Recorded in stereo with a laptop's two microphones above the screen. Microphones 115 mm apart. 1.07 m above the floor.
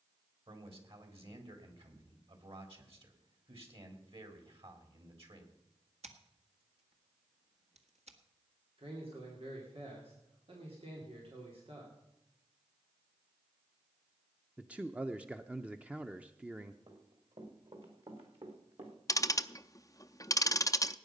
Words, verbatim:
firm was Alexander and Company of Rochester, who stand very high in the trade. Train is going very fast. Let me stand here till we stop. The two others got under the counters, fearing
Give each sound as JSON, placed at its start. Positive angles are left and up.
{"t": 0.5, "sound": "a man speaking", "side_deg": -55, "distance_m": 3.5}
{"t": 6.0, "sound": "scissors", "side_deg": -75, "distance_m": 1.6}
{"t": 8.8, "sound": "a man speaking", "side_deg": -60, "distance_m": 2.5}
{"t": 14.6, "sound": "a man speaking", "side_deg": -10, "distance_m": 0.7}
{"t": 16.9, "sound": "running footsteps", "side_deg": -60, "distance_m": 4.5}
{"t": 19.1, "sound": "ticking", "side_deg": 30, "distance_m": 0.5}